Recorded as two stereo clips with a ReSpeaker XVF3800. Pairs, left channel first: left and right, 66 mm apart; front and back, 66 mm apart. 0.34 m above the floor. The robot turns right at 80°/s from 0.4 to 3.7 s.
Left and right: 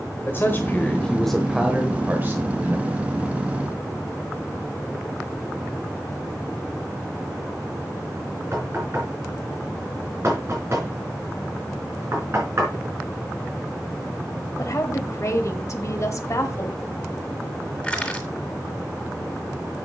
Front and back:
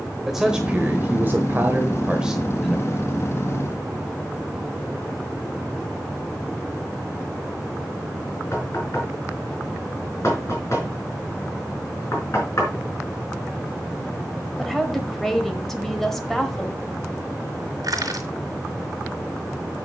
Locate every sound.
0.3 s a man speaking: 100° left, 1.1 m; by 2.8 s 70° right, 1.1 m
8.5 s knocking: 45° right, 4 m
14.6 s a woman speaking: 85° left, 1.2 m
17.8 s crushing: 165° left, 2.5 m